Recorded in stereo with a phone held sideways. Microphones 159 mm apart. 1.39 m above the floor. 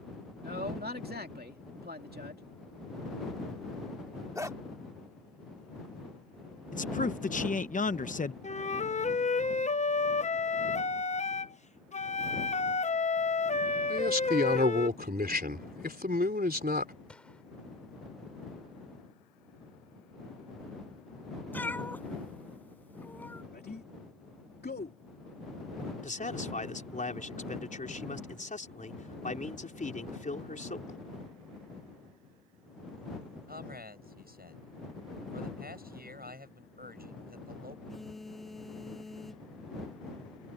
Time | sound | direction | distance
0.4 | a man speaking | 85° right | ?
4.3 | a dog barking | 20° right (ahead or behind) | ?
6.7 | a man speaking | 55° left (ahead or behind) | ?
8.4 | a flute | 45° left (ahead or behind) | ?
13.9 | a man speaking | 75° right (ahead or behind) | ?
17.1 | a gunshot | 5° left (ahead or behind) | ?
21.5 | a cat meowing | 10° left (ahead or behind) | ?
23.5 | a man speaking | 85° left | ?
26.0 | a man speaking | 55° left (ahead or behind) | ?
33.5 | a man speaking | 75° right (ahead or behind) | ?
37.9 | a phone buzzing | centre (ahead or behind) | ?